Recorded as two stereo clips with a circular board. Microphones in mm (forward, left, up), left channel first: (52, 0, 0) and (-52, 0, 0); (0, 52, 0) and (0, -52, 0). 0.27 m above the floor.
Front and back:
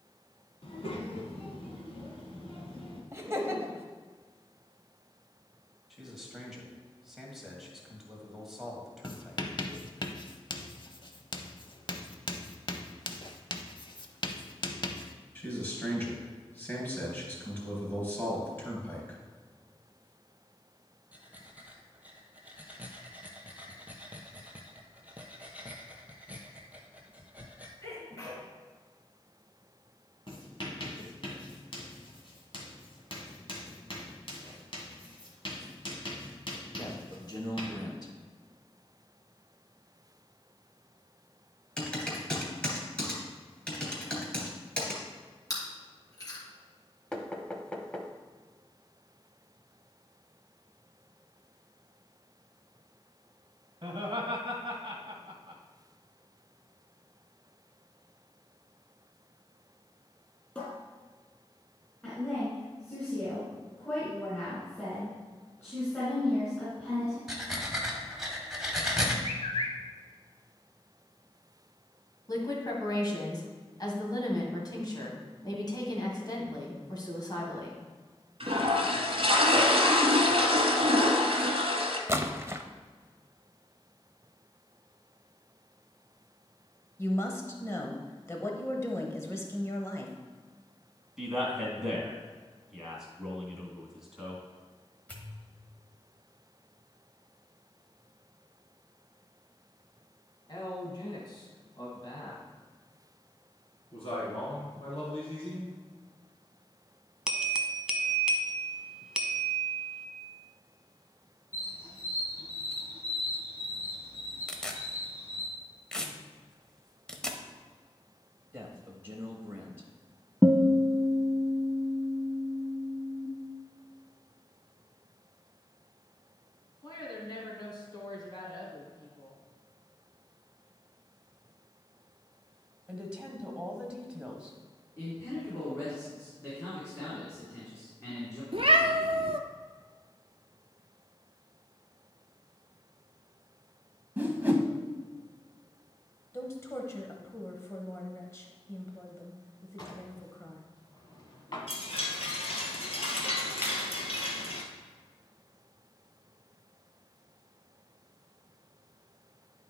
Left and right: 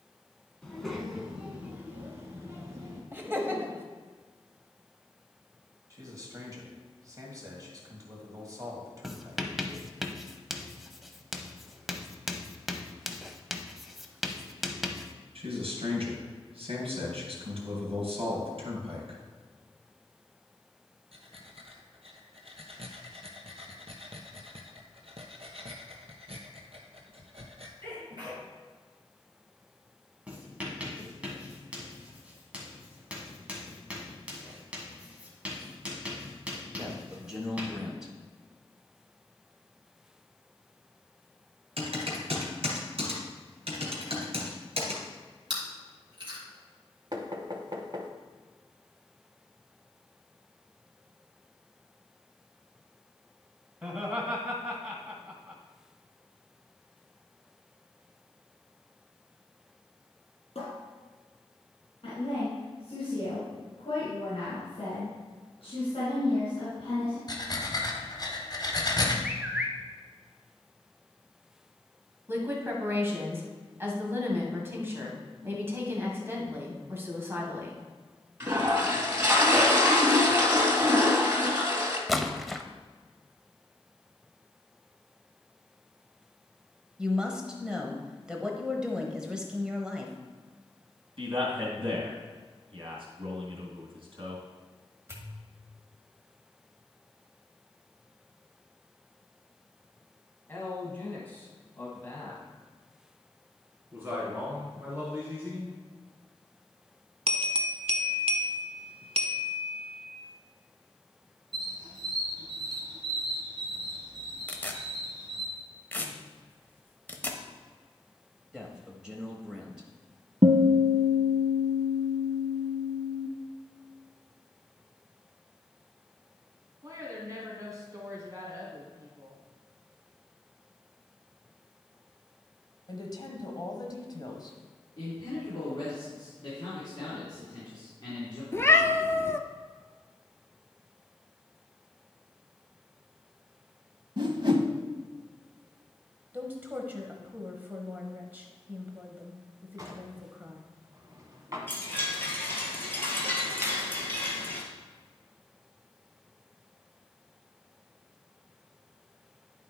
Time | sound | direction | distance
0.6 | a child speaking | 10° left | 1.6 m
3.1 | laughter | 140° right | 1.0 m
5.9 | a man speaking | 95° right | 1.8 m
9.0 | writing | straight ahead | 0.7 m
15.3 | a man speaking | 70° right | 3 m
21.1 | breathing | 105° right | 1.1 m
27.8 | a sneeze | 55° right | 3.5 m
30.3 | writing | 15° right | 2 m
36.8 | a man speaking | 5° right | 1.9 m
41.8 | typing on a keyboard | 80° right | 2.5 m
45.5 | chewing | 55° right | 3 m
47.1 | knocking | 80° right | 0.8 m
53.8 | laughter | 155° right | 1.8 m
60.5 | a cupboard door | 75° left | 3 m
62.0 | a woman speaking | 65° left | 3 m
67.3 | breathing | 95° left | 1.3 m
69.2 | a bird | 10° right | 0.8 m
72.3 | a woman speaking | 30° right | 1.9 m
78.4 | a toilet flushing | 150° right | 1.7 m
82.1 | a splash | straight behind | 0.6 m
87.0 | a woman speaking | 15° right | 1.0 m
91.2 | a man speaking | 95° right | 2.5 m
95.1 | a pop | 60° right | 1.5 m
100.5 | a man speaking | 25° left | 1.8 m
103.9 | a man speaking | 15° right | 3 m
107.3 | a bell | 100° right | 0.8 m
111.5 | a squeak | 60° right | 1.7 m
114.5 | tearing paper | 70° left | 0.9 m
118.5 | a man speaking | 165° right | 1.0 m
120.4 | a guitar | 95° right | 0.5 m
126.8 | a woman speaking | 40° right | 2.5 m
132.9 | a woman speaking | 105° left | 1.5 m
135.0 | a man speaking | 55° left | 3 m
138.5 | a cat meowing | 155° left | 0.6 m
144.2 | a whoosh | 115° right | 0.8 m
146.3 | a woman speaking | 35° right | 1.0 m
149.8 | a drawer | 40° right | 1.3 m
151.7 | a chime | 20° left | 1.5 m
153.6 | a finger snap | 130° right | 0.8 m